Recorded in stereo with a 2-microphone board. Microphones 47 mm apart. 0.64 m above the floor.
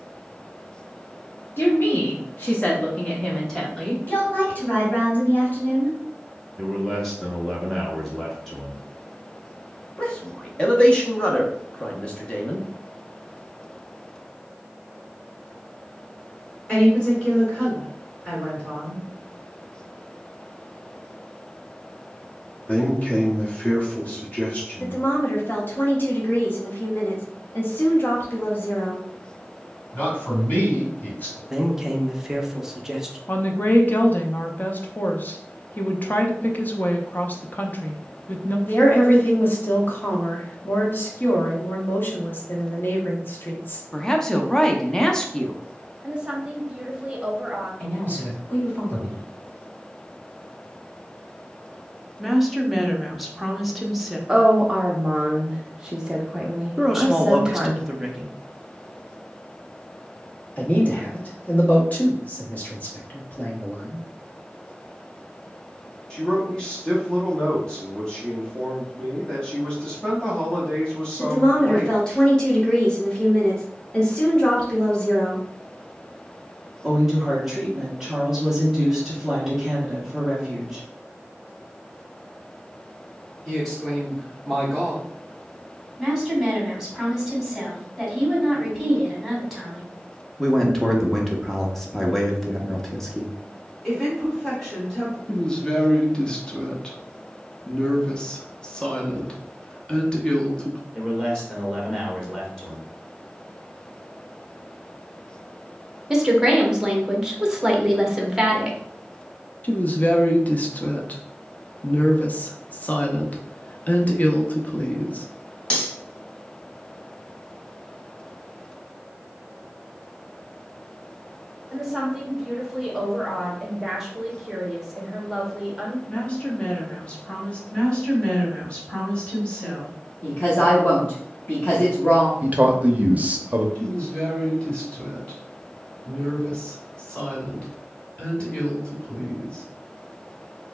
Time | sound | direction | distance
1.6 | a woman speaking | 50° left (ahead or behind) | 1.1 m
4.1 | a woman speaking | 35° left (ahead or behind) | 2.5 m
6.6 | a man speaking | 5° left (ahead or behind) | 0.8 m
10.0 | a man speaking | 20° left (ahead or behind) | 0.8 m
16.7 | a woman speaking | 25° left (ahead or behind) | 2.5 m
22.7 | a man speaking | 30° left (ahead or behind) | 1.4 m
24.8 | a woman speaking | 45° left (ahead or behind) | 1.0 m
29.9 | a man speaking | 35° left (ahead or behind) | 2.5 m
31.5 | a man speaking | 10° right (ahead or behind) | 0.6 m
33.3 | a woman speaking | 40° left (ahead or behind) | 0.6 m
38.7 | a woman speaking | 45° left (ahead or behind) | 1.1 m
43.9 | a woman speaking | 15° left (ahead or behind) | 0.6 m
46.0 | a woman speaking | 20° right (ahead or behind) | 0.9 m
47.8 | a man speaking | 35° left (ahead or behind) | 2 m
52.2 | a woman speaking | centre (ahead or behind) | 0.8 m
54.3 | a woman speaking | 15° right (ahead or behind) | 0.6 m
56.8 | a man speaking | 10° right (ahead or behind) | 0.5 m
60.6 | a man speaking | 35° left (ahead or behind) | 1.2 m
66.1 | a man speaking | 20° left (ahead or behind) | 1.1 m
71.2 | a woman speaking | 15° left (ahead or behind) | 1.4 m
76.8 | a woman speaking | 10° right (ahead or behind) | 1.9 m
83.5 | a man speaking | 5° left (ahead or behind) | 1.3 m
86.0 | a woman speaking | 5° left (ahead or behind) | 2 m
90.4 | a man speaking | 5° left (ahead or behind) | 0.8 m
93.8 | a woman speaking | 5° left (ahead or behind) | 2.0 m
95.3 | a woman speaking | 20° left (ahead or behind) | 0.9 m
100.9 | a man speaking | 10° left (ahead or behind) | 1.5 m
106.1 | a woman speaking | 10° right (ahead or behind) | 1.0 m
109.6 | a woman speaking | 35° left (ahead or behind) | 0.6 m
115.7 | cutlery clinking | 20° left (ahead or behind) | 2.5 m
121.7 | a woman speaking | 5° right (ahead or behind) | 1.0 m
126.1 | a woman speaking | 25° left (ahead or behind) | 1.1 m
127.7 | a woman speaking | 20° left (ahead or behind) | 2.5 m
130.2 | a woman speaking | 30° left (ahead or behind) | 1.1 m
132.4 | a man speaking | 35° right (ahead or behind) | 0.6 m
133.8 | a woman speaking | 20° left (ahead or behind) | 2.5 m